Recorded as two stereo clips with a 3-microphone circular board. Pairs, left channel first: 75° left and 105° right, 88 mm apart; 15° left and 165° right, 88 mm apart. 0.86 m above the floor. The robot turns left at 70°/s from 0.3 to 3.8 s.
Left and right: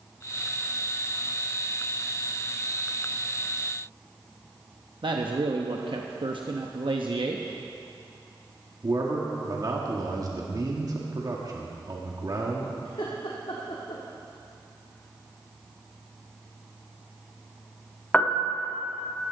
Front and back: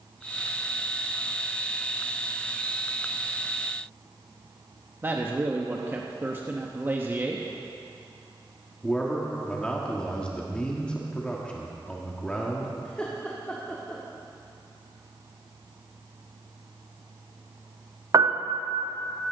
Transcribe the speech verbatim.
That is really what kept Thurston at the Lazy Eight. Whoever monopolized the means of production on the ground.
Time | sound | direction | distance
5.0 | a man speaking | 100° right | 0.8 m
8.8 | a man speaking | 60° right | 1.6 m
12.8 | laughter | 90° left | 1.7 m
18.1 | a piano | 150° left | 0.8 m